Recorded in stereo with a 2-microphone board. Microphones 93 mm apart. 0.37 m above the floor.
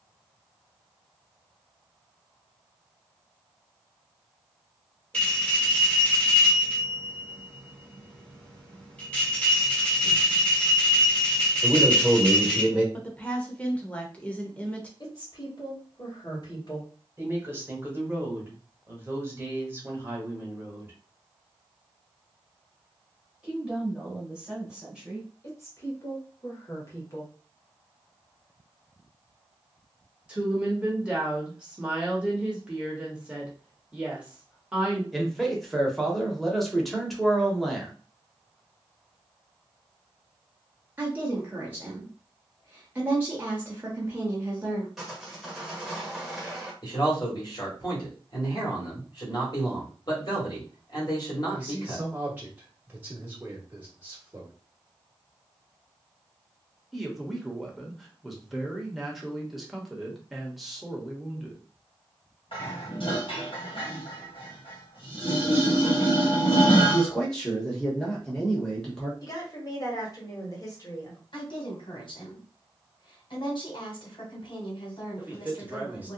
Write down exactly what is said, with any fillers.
We don't totally see it. But the passive intellect is an imitation. It's people for her people. They make us think of the road, of those days when highwaymen rode. King Domnall in the seventh century. Its people were her people. Tulaman ben Daud smiled in his beard and said, "Yes, I." In faith, fair father, let us return to our own land. I did encourage them. And then she asked if her companion had learned. They should also be sharp-pointed, and the hair on them should not be long, but velvety, and they should not he be cut. He sees some object that's in his way of business float. He of the weaker weapon was very naturally discomfited and sorely wounded. He was quite sure that he had not in any way departed. She got for me that afternoon the history of. I did encourage them. And then she asked if her companion had learned from Mister Goodwin what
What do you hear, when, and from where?
5.1 s a bell: 10° left (ahead or behind), 1.3 m
11.6 s a man speaking: 15° right (ahead or behind), 1.3 m
12.9 s a woman speaking: 15° left (ahead or behind), 0.8 m
15.0 s a woman speaking: 45° left (ahead or behind), 1.8 m
17.2 s a woman speaking: 25° right (ahead or behind), 1.3 m
23.4 s a woman speaking: 10° right (ahead or behind), 1.4 m
25.4 s a woman speaking: 30° left (ahead or behind), 1.4 m
30.3 s a woman speaking: 10° right (ahead or behind), 0.9 m
35.1 s a man speaking: centre (ahead or behind), 1.0 m
41.0 s a woman speaking: 20° right (ahead or behind), 1.0 m
45.0 s sawing: 5° right (ahead or behind), 1.2 m
46.8 s a man speaking: 45° left (ahead or behind), 1.8 m
51.5 s a man speaking: 15° right (ahead or behind), 1.0 m
56.9 s a man speaking: centre (ahead or behind), 0.9 m
62.5 s dishes clattering: 70° left (ahead or behind), 1.9 m
66.9 s a man speaking: 5° left (ahead or behind), 1.0 m
69.2 s a woman speaking: 40° left (ahead or behind), 1.3 m
71.3 s a woman speaking: 60° left (ahead or behind), 1.9 m
75.2 s a man speaking: 20° right (ahead or behind), 1.0 m